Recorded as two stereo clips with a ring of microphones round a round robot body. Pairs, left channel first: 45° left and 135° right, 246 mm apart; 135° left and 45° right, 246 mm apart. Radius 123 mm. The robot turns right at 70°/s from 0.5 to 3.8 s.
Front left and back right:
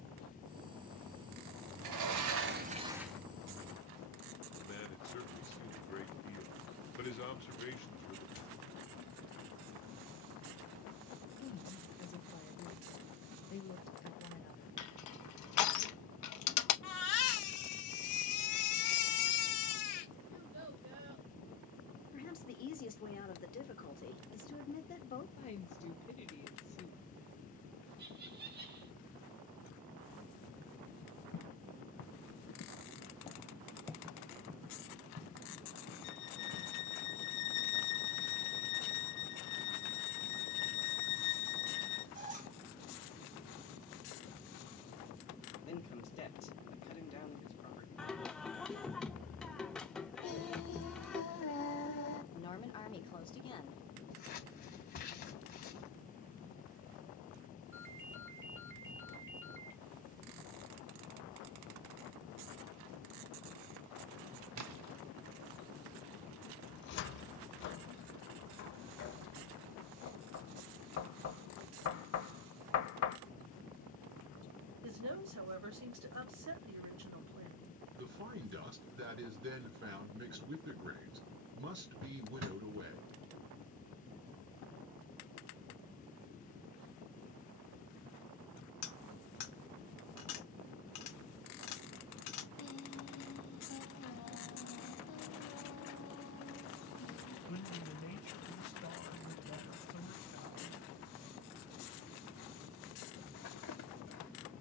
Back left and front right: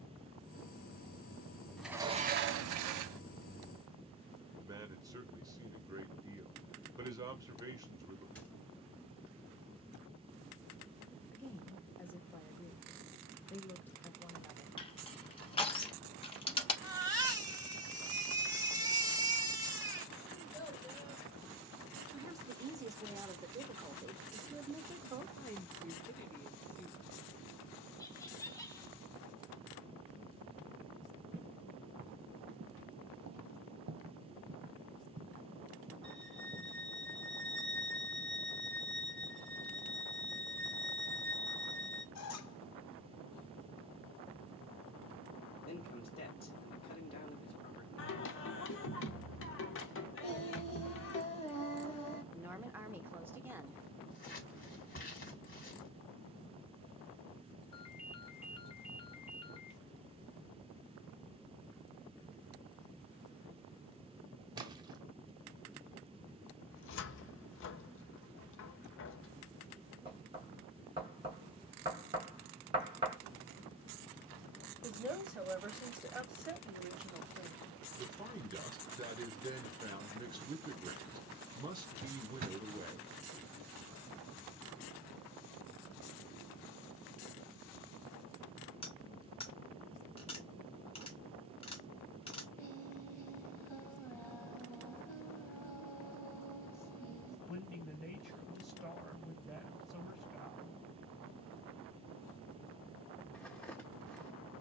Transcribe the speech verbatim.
The man had certainly seen a great deal, but his observations were limited. Then, as if by a whim, they looked at one another. Perhaps the easiest way out of the difficulty is to admit that both find stupidity in food. Then comes debt, the cutting down of his property. The Norman army closed again. His nose, however, seems to upset the original flame. The fine dust that is then found mixed with the grains must be winnowed away. Wouldn't be the nature of the star with that sort of guy.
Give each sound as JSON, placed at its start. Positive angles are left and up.
{"t": 1.8, "sound": "a sliding door", "azimuth_deg": -140, "distance_m": 0.5}
{"t": 4.6, "sound": "a man speaking", "azimuth_deg": 25, "distance_m": 1.2}
{"t": 8.3, "sound": "a squeak", "azimuth_deg": 50, "distance_m": 1.7}
{"t": 11.3, "sound": "a woman speaking", "azimuth_deg": 55, "distance_m": 1.0}
{"t": 14.8, "sound": "crushing", "azimuth_deg": 65, "distance_m": 1.0}
{"t": 16.8, "sound": "a baby crying", "azimuth_deg": 30, "distance_m": 1.8}
{"t": 20.3, "sound": "a child speaking", "azimuth_deg": -155, "distance_m": 0.9}
{"t": 22.1, "sound": "a woman speaking", "azimuth_deg": 20, "distance_m": 1.0}
{"t": 25.4, "sound": "a woman speaking", "azimuth_deg": 65, "distance_m": 1.2}
{"t": 28.0, "sound": "laughter", "azimuth_deg": -155, "distance_m": 0.9}
{"t": 31.3, "sound": "footsteps", "azimuth_deg": 15, "distance_m": 1.5}
{"t": 36.0, "sound": "a violin", "azimuth_deg": 50, "distance_m": 0.6}
{"t": 42.1, "sound": "a squeak", "azimuth_deg": 165, "distance_m": 0.8}
{"t": 45.7, "sound": "a man speaking", "azimuth_deg": 85, "distance_m": 1.2}
{"t": 48.0, "sound": "singing", "azimuth_deg": 130, "distance_m": 1.0}
{"t": 50.2, "sound": "singing", "azimuth_deg": 70, "distance_m": 1.6}
{"t": 52.3, "sound": "a woman speaking", "azimuth_deg": 20, "distance_m": 0.8}
{"t": 54.1, "sound": "scissors", "azimuth_deg": 90, "distance_m": 1.7}
{"t": 57.7, "sound": "a ringtone", "azimuth_deg": -155, "distance_m": 1.6}
{"t": 64.6, "sound": "a splash", "azimuth_deg": -120, "distance_m": 0.7}
{"t": 66.7, "sound": "a cupboard door", "azimuth_deg": 90, "distance_m": 0.5}
{"t": 70.0, "sound": "knocking", "azimuth_deg": 25, "distance_m": 2.0}
{"t": 74.8, "sound": "a woman speaking", "azimuth_deg": -130, "distance_m": 1.8}
{"t": 78.0, "sound": "a man speaking", "azimuth_deg": -115, "distance_m": 1.8}
{"t": 82.0, "sound": "a drawer", "azimuth_deg": -100, "distance_m": 0.9}
{"t": 88.8, "sound": "cutlery clinking", "azimuth_deg": 65, "distance_m": 1.5}
{"t": 92.6, "sound": "singing", "azimuth_deg": 55, "distance_m": 2.5}
{"t": 97.5, "sound": "a man speaking", "azimuth_deg": 45, "distance_m": 2.5}
{"t": 103.3, "sound": "footsteps", "azimuth_deg": 55, "distance_m": 1.8}